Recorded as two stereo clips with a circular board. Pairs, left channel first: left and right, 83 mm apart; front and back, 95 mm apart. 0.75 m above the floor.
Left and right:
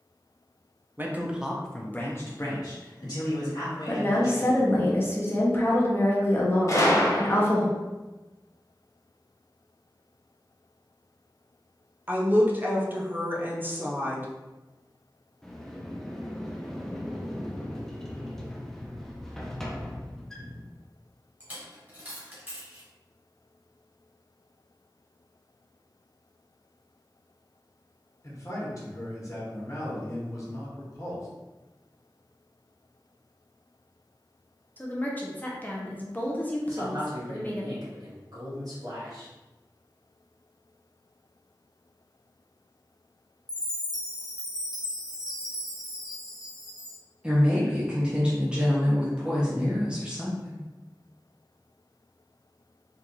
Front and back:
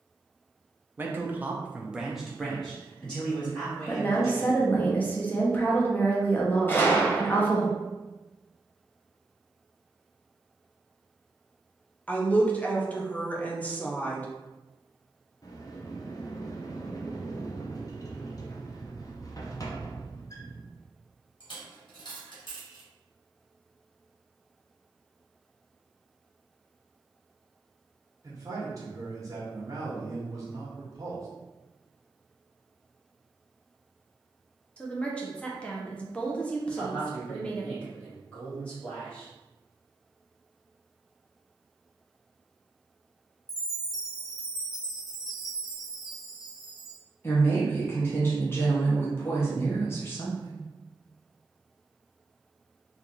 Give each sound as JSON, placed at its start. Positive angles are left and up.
{"t": 1.0, "sound": "a man speaking", "azimuth_deg": -130, "distance_m": 0.6}
{"t": 3.9, "sound": "a woman speaking", "azimuth_deg": 55, "distance_m": 0.7}
{"t": 6.7, "sound": "a gunshot", "azimuth_deg": 65, "distance_m": 0.7}
{"t": 12.1, "sound": "a woman speaking", "azimuth_deg": -55, "distance_m": 0.6}
{"t": 15.4, "sound": "a sliding door", "azimuth_deg": 10, "distance_m": 0.5}
{"t": 21.4, "sound": "a dropped coin", "azimuth_deg": -25, "distance_m": 1.7}
{"t": 28.2, "sound": "a man speaking", "azimuth_deg": 130, "distance_m": 1.2}
{"t": 34.8, "sound": "a woman speaking", "azimuth_deg": 60, "distance_m": 0.7}
{"t": 36.6, "sound": "a man speaking", "azimuth_deg": -75, "distance_m": 1.8}
{"t": 43.5, "sound": "a chime", "azimuth_deg": 50, "distance_m": 0.7}
{"t": 47.2, "sound": "a woman speaking", "azimuth_deg": -25, "distance_m": 0.8}